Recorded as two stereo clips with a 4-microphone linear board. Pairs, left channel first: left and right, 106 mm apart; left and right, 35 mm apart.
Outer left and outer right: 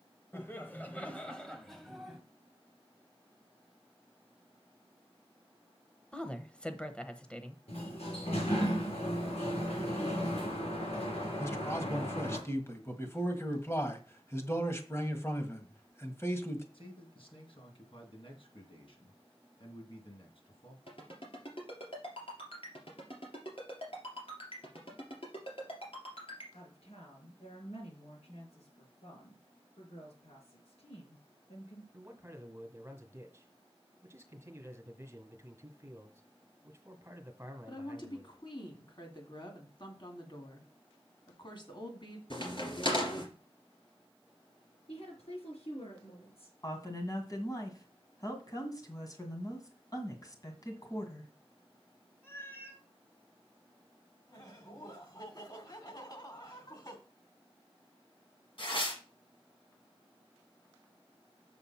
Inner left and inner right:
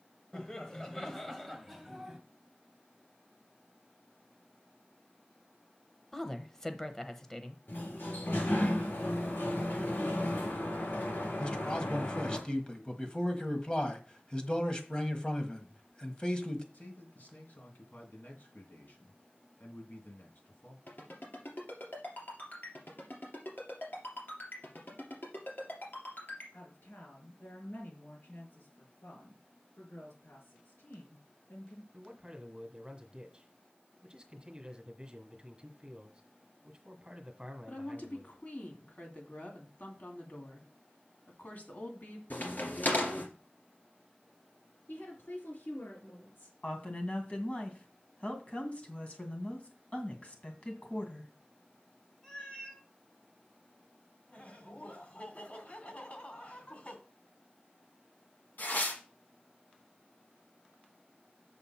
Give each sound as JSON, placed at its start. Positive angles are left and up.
{"t": 0.3, "sound": "laughter", "side_deg": 25, "distance_m": 1.3}
{"t": 6.1, "sound": "a woman speaking", "side_deg": 10, "distance_m": 1.0}
{"t": 7.7, "sound": "a sliding door", "side_deg": 75, "distance_m": 4.5}
{"t": 11.4, "sound": "a man speaking", "side_deg": 25, "distance_m": 1.4}
{"t": 16.7, "sound": "a man speaking", "side_deg": 60, "distance_m": 2.5}
{"t": 20.9, "sound": "a ringtone", "side_deg": 65, "distance_m": 3.0}
{"t": 26.5, "sound": "a woman speaking", "side_deg": 75, "distance_m": 4.5}
{"t": 31.9, "sound": "a man speaking", "side_deg": -25, "distance_m": 1.7}
{"t": 37.7, "sound": "a woman speaking", "side_deg": 50, "distance_m": 2.5}
{"t": 42.3, "sound": "a crack", "side_deg": 55, "distance_m": 3.0}
{"t": 44.9, "sound": "a woman speaking", "side_deg": 70, "distance_m": 4.5}
{"t": 46.6, "sound": "a woman speaking", "side_deg": 35, "distance_m": 2.0}
{"t": 52.2, "sound": "a cat meowing", "side_deg": 20, "distance_m": 1.8}
{"t": 54.3, "sound": "laughter", "side_deg": 40, "distance_m": 2.5}
{"t": 58.6, "sound": "tearing paper", "side_deg": 55, "distance_m": 2.0}